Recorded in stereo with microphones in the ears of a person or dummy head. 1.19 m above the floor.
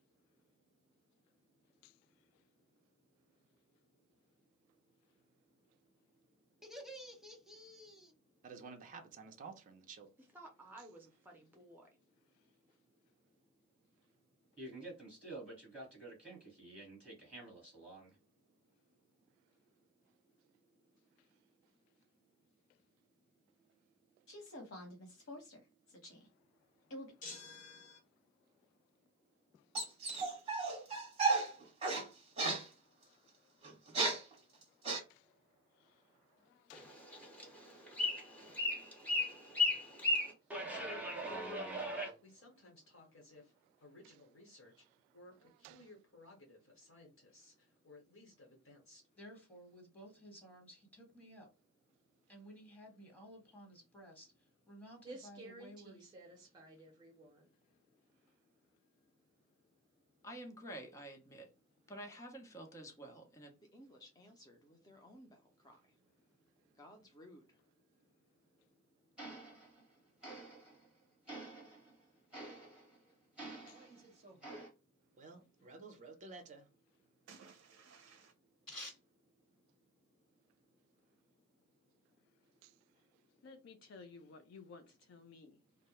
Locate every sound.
6.6 s laughter: 5° left (ahead or behind), 0.7 m
8.4 s a man speaking: 50° right (ahead or behind), 0.5 m
10.2 s a woman speaking: 5° right (ahead or behind), 0.5 m
14.6 s a man speaking: 5° left (ahead or behind), 1.2 m
24.3 s a woman speaking: 70° left (ahead or behind), 0.9 m
27.2 s a chime: 45° left (ahead or behind), 1.1 m
29.8 s a dog barking: 35° right (ahead or behind), 1.2 m
36.7 s a bird: 10° left (ahead or behind), 1.1 m
40.5 s a clap: 5° right (ahead or behind), 0.7 m
42.2 s a man speaking: 70° left (ahead or behind), 1.0 m
49.2 s a woman speaking: 15° left (ahead or behind), 1.3 m
55.0 s a woman speaking: 20° right (ahead or behind), 0.6 m
60.2 s a woman speaking: 20° left (ahead or behind), 0.8 m
63.6 s a woman speaking: 25° left (ahead or behind), 0.5 m
69.2 s ticking: centre (ahead or behind), 1.1 m
73.7 s a man speaking: 35° right (ahead or behind), 1.0 m
75.2 s a man speaking: 40° right (ahead or behind), 0.8 m
77.3 s a splash: 70° right (ahead or behind), 0.5 m
78.7 s tape being pulled: 10° left (ahead or behind), 1.4 m
83.4 s a woman speaking: 65° left (ahead or behind), 0.6 m